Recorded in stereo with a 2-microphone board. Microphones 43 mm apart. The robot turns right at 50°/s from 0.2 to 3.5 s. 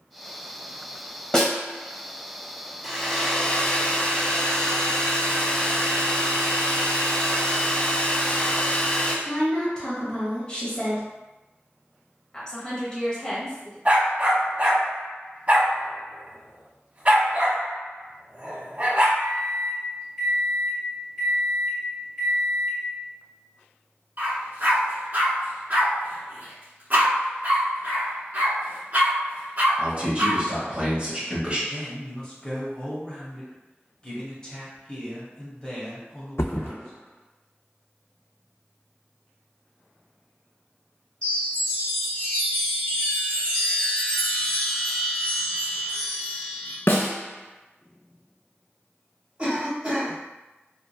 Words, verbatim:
Why not talk about it, she said. Perhaps a hundred years hence. I'll teach you to stop playing such impish. Then you must go all round it, giving a tap here and there on the walls.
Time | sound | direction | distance
1.3 | a snare drum | 15° left (ahead or behind) | 0.9 m
2.8 | a hair dryer | 10° right | 0.5 m
9.2 | a woman speaking | 20° left (ahead or behind) | 1.0 m
12.3 | a woman speaking | 20° left (ahead or behind) | 0.9 m
13.8 | a dog barking | 35° right (ahead or behind) | 0.9 m
19.2 | a microwave | 5° right (ahead or behind) | 1.5 m
24.2 | a dog barking | 45° right (ahead or behind) | 1.2 m
29.8 | a man speaking | 30° right (ahead or behind) | 1.1 m
31.7 | a man speaking | 20° left (ahead or behind) | 1.4 m
36.4 | a thud | 75° left (ahead or behind) | 0.8 m
41.2 | a chime | 25° left (ahead or behind) | 1.5 m
46.9 | a snare drum | 65° left (ahead or behind) | 0.7 m
49.4 | a cough | 25° right (ahead or behind) | 1.7 m